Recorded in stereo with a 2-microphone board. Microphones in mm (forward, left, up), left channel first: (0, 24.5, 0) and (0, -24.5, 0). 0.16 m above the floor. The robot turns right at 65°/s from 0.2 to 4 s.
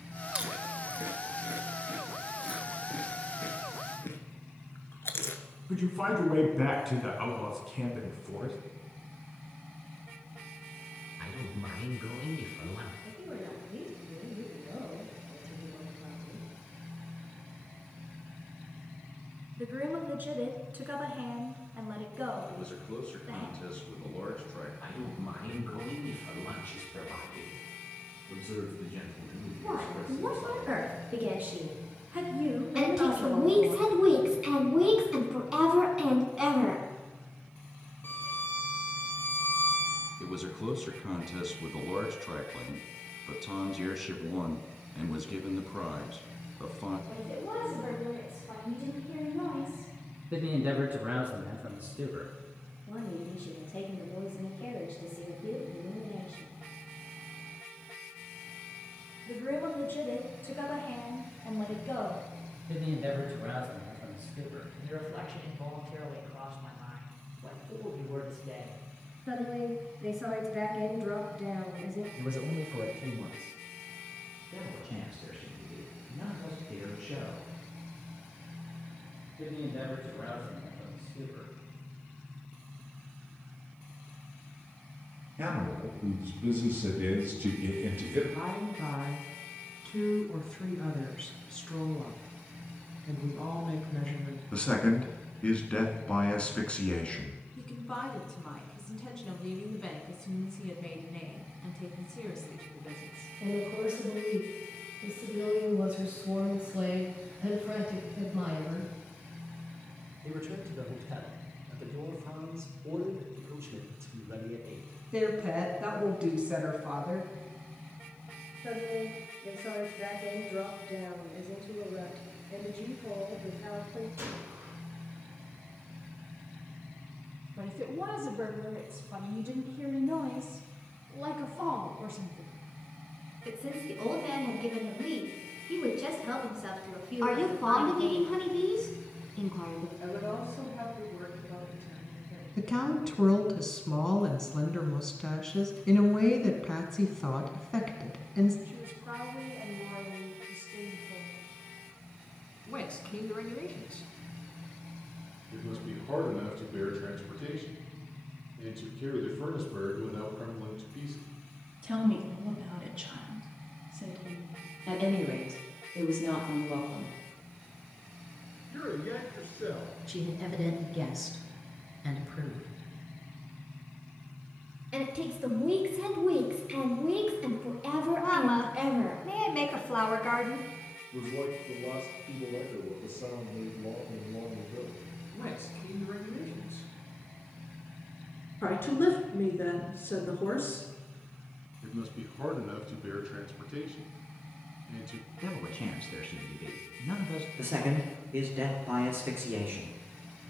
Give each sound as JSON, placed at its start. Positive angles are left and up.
{"t": 0.3, "sound": "chewing", "side_deg": -25, "distance_m": 0.7}
{"t": 5.7, "sound": "a man speaking", "side_deg": 0, "distance_m": 1.6}
{"t": 11.2, "sound": "a man speaking", "side_deg": 15, "distance_m": 1.8}
{"t": 13.0, "sound": "a woman speaking", "side_deg": -15, "distance_m": 3.5}
{"t": 19.6, "sound": "a woman speaking", "side_deg": -45, "distance_m": 1.6}
{"t": 22.5, "sound": "a man speaking", "side_deg": 25, "distance_m": 2.0}
{"t": 24.8, "sound": "a man speaking", "side_deg": 40, "distance_m": 4.5}
{"t": 29.6, "sound": "a woman speaking", "side_deg": -40, "distance_m": 2.0}
{"t": 32.8, "sound": "a woman speaking", "side_deg": -15, "distance_m": 1.4}
{"t": 38.0, "sound": "a violin", "side_deg": 50, "distance_m": 1.0}
{"t": 40.2, "sound": "a man speaking", "side_deg": -5, "distance_m": 1.0}
{"t": 47.1, "sound": "a woman speaking", "side_deg": 60, "distance_m": 4.0}
{"t": 50.3, "sound": "a man speaking", "side_deg": -40, "distance_m": 1.3}
{"t": 52.9, "sound": "a woman speaking", "side_deg": 35, "distance_m": 4.5}
{"t": 59.3, "sound": "a woman speaking", "side_deg": 45, "distance_m": 3.0}
{"t": 62.7, "sound": "a man speaking", "side_deg": -35, "distance_m": 4.0}
{"t": 64.8, "sound": "a man speaking", "side_deg": 10, "distance_m": 4.0}
{"t": 69.3, "sound": "a woman speaking", "side_deg": -5, "distance_m": 2.5}
{"t": 72.1, "sound": "a man speaking", "side_deg": -30, "distance_m": 4.0}
{"t": 74.5, "sound": "a man speaking", "side_deg": 0, "distance_m": 3.0}
{"t": 79.4, "sound": "a man speaking", "side_deg": 45, "distance_m": 5.0}
{"t": 85.4, "sound": "a man speaking", "side_deg": -45, "distance_m": 3.5}
{"t": 88.3, "sound": "a woman speaking", "side_deg": 15, "distance_m": 2.0}
{"t": 94.5, "sound": "a man speaking", "side_deg": 25, "distance_m": 1.3}
{"t": 97.6, "sound": "a woman speaking", "side_deg": 15, "distance_m": 1.7}
{"t": 103.4, "sound": "a woman speaking", "side_deg": -25, "distance_m": 4.0}
{"t": 110.2, "sound": "a man speaking", "side_deg": -70, "distance_m": 3.5}
{"t": 115.1, "sound": "a woman speaking", "side_deg": -25, "distance_m": 1.4}
{"t": 118.6, "sound": "a woman speaking", "side_deg": 20, "distance_m": 2.5}
{"t": 124.2, "sound": "a gunshot", "side_deg": -70, "distance_m": 2.5}
{"t": 127.6, "sound": "a woman speaking", "side_deg": -55, "distance_m": 2.0}
{"t": 133.4, "sound": "a woman speaking", "side_deg": -15, "distance_m": 2.5}
{"t": 137.2, "sound": "a woman speaking", "side_deg": 15, "distance_m": 1.1}
{"t": 140.0, "sound": "a woman speaking", "side_deg": 50, "distance_m": 3.5}
{"t": 142.6, "sound": "a woman speaking", "side_deg": 10, "distance_m": 1.1}
{"t": 148.7, "sound": "a woman speaking", "side_deg": -45, "distance_m": 1.9}
{"t": 152.7, "sound": "a man speaking", "side_deg": 25, "distance_m": 1.2}
{"t": 155.5, "sound": "a man speaking", "side_deg": 0, "distance_m": 4.0}
{"t": 161.8, "sound": "a woman speaking", "side_deg": -30, "distance_m": 2.5}
{"t": 164.9, "sound": "a woman speaking", "side_deg": 25, "distance_m": 3.5}
{"t": 168.7, "sound": "a man speaking", "side_deg": 45, "distance_m": 1.7}
{"t": 170.1, "sound": "a woman speaking", "side_deg": 0, "distance_m": 2.0}
{"t": 174.9, "sound": "a woman speaking", "side_deg": -30, "distance_m": 2.5}
{"t": 178.2, "sound": "a woman speaking", "side_deg": 25, "distance_m": 1.1}
{"t": 181.1, "sound": "a man speaking", "side_deg": 50, "distance_m": 4.0}
{"t": 185.3, "sound": "a man speaking", "side_deg": 60, "distance_m": 3.0}
{"t": 188.6, "sound": "a woman speaking", "side_deg": 55, "distance_m": 1.8}
{"t": 191.8, "sound": "a man speaking", "side_deg": -20, "distance_m": 1.4}
{"t": 195.4, "sound": "a man speaking", "side_deg": 30, "distance_m": 1.2}
{"t": 197.6, "sound": "a man speaking", "side_deg": -55, "distance_m": 2.5}